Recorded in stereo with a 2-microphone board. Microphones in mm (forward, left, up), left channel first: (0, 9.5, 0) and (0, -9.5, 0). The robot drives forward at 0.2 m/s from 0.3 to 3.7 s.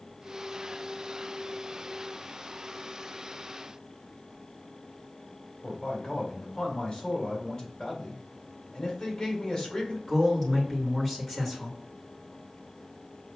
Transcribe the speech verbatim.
Or by God, upon my soul, I want it badly. And if they gave me a scraping... Gold might be more successful.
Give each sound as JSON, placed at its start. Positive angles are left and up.
{"t": 5.6, "sound": "a man speaking", "side_deg": 50, "distance_m": 2.0}
{"t": 10.1, "sound": "a man speaking", "side_deg": 25, "distance_m": 2.0}